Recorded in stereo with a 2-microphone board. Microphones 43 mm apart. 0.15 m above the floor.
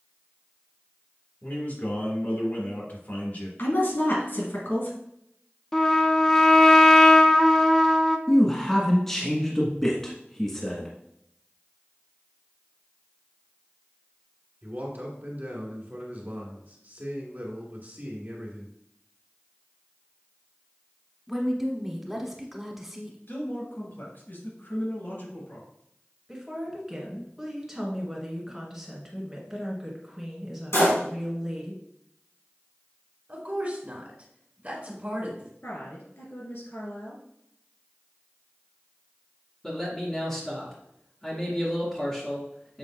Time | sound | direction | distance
1.4 | a man speaking | 45° left (ahead or behind) | 2 m
3.6 | a woman speaking | 55° left (ahead or behind) | 2.5 m
5.7 | a trumpet | 10° left (ahead or behind) | 0.6 m
8.3 | a man speaking | 10° left (ahead or behind) | 1.3 m
14.6 | a man speaking | 45° right (ahead or behind) | 1.9 m
21.3 | a woman speaking | 10° right (ahead or behind) | 1.0 m
23.3 | a man speaking | 55° left (ahead or behind) | 2.5 m
26.3 | a woman speaking | 10° right (ahead or behind) | 1.8 m
30.7 | a door slam | 75° left (ahead or behind) | 3 m
33.3 | a woman speaking | 35° right (ahead or behind) | 1.8 m
35.6 | a woman speaking | 65° left (ahead or behind) | 3.5 m
39.6 | a man speaking | 15° left (ahead or behind) | 1.6 m